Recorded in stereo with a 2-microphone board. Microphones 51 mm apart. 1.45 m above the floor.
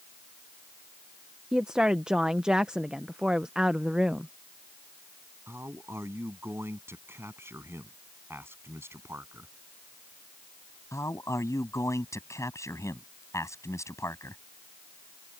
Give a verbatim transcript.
He had started jawing Jackson again before I was out of the room. "How are you going to capture him?" asked Mister Parker. "How are you going to capture him?" asked Mister Parker.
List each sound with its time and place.
1.5 s a woman speaking: 20° right (ahead or behind)
5.5 s a man speaking: 50° right (ahead or behind)
10.9 s a man speaking: 80° left